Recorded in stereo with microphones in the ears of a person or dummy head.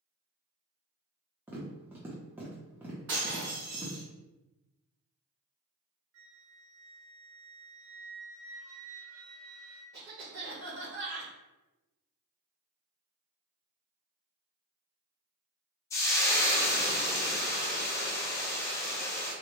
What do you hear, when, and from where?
1.5 s tapping: centre (ahead or behind), 0.7 m
3.1 s breaking glass: 60° right (ahead or behind), 1.7 m
6.1 s a flute: 60° right (ahead or behind), 0.6 m
9.9 s a cough: 90° right, 1.1 m
15.9 s frying: 15° left (ahead or behind), 0.6 m